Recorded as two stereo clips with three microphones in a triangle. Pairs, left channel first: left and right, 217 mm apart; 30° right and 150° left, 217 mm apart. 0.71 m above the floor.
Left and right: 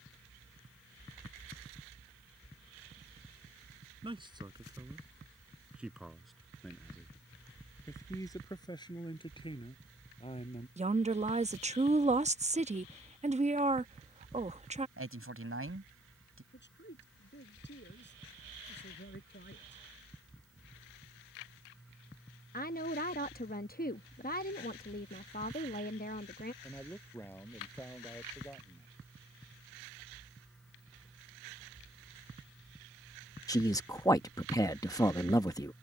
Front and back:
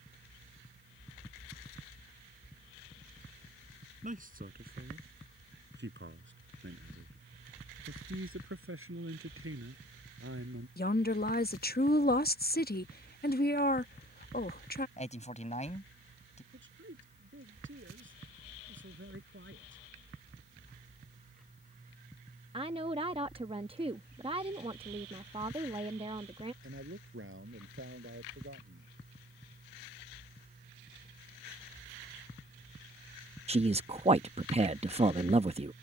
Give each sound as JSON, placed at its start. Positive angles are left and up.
{"t": 4.0, "sound": "a man speaking", "azimuth_deg": -155}
{"t": 10.8, "sound": "a woman speaking", "azimuth_deg": -45}
{"t": 15.0, "sound": "a man speaking", "azimuth_deg": -85}
{"t": 16.5, "sound": "a man speaking", "azimuth_deg": 125}
{"t": 22.5, "sound": "a woman speaking", "azimuth_deg": 100}
{"t": 26.6, "sound": "a man speaking", "azimuth_deg": 170}
{"t": 33.5, "sound": "a man speaking", "azimuth_deg": 145}